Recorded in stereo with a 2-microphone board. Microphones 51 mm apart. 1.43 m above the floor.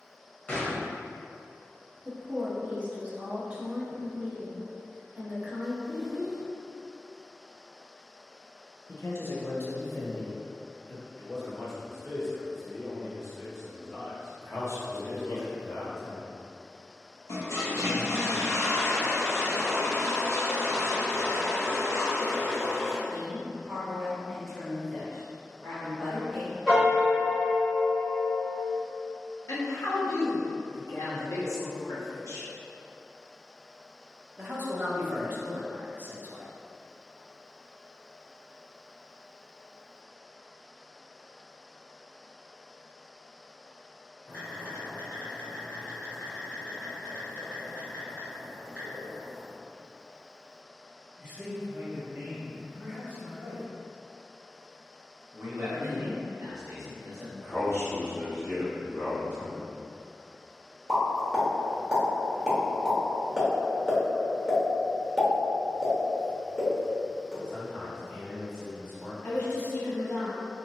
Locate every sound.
0.5 s a gunshot: 30° left (ahead or behind), 0.8 m
2.0 s a woman speaking: 25° right (ahead or behind), 0.8 m
5.8 s a child speaking: 20° left (ahead or behind), 1.5 m
8.9 s a man speaking: 45° left (ahead or behind), 0.5 m
11.2 s a man speaking: 5° left (ahead or behind), 1.4 m
14.4 s a man speaking: 45° left (ahead or behind), 1.0 m
17.3 s a toilet flushing: 65° left (ahead or behind), 0.7 m
23.1 s a woman speaking: centre (ahead or behind), 1.5 m
26.7 s a piano: 15° right (ahead or behind), 1.7 m
29.5 s a woman speaking: 80° left, 0.9 m
34.4 s a man speaking: 40° right (ahead or behind), 0.5 m
44.3 s typing on a keyboard: 25° left (ahead or behind), 2.0 m
51.2 s a man speaking: 35° right (ahead or behind), 1.5 m
55.3 s a man speaking: 65° right (ahead or behind), 0.9 m
57.4 s a man speaking: 45° left (ahead or behind), 1.3 m
60.9 s a pop: 10° right (ahead or behind), 0.9 m
67.5 s a man speaking: 35° left (ahead or behind), 1.7 m
69.2 s a woman speaking: 30° left (ahead or behind), 1.9 m